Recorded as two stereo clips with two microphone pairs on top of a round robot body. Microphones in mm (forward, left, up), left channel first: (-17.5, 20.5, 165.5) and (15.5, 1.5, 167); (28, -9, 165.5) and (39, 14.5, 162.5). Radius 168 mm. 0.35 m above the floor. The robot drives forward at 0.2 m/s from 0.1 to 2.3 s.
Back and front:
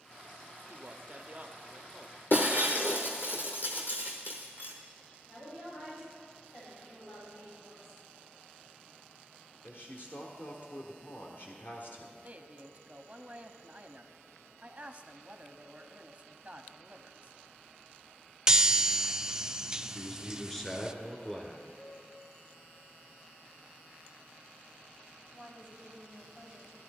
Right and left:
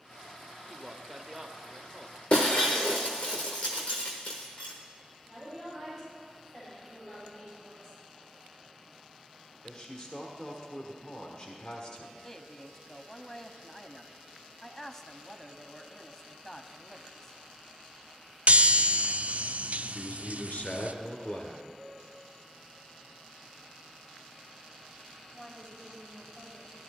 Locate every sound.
0.7 s a man speaking: 15° left, 1.0 m; by 2.2 s 30° left, 0.9 m
2.3 s breaking glass: 170° right, 0.8 m
5.3 s a woman speaking: 160° left, 4.5 m
9.6 s a man speaking: 170° left, 1.7 m
12.2 s a man speaking: 20° right, 1.0 m
18.5 s a chime: 45° left, 0.5 m
19.9 s a man speaking: 145° right, 2 m
21.8 s a piano: 105° left, 2.5 m
25.3 s a woman speaking: 150° left, 3.5 m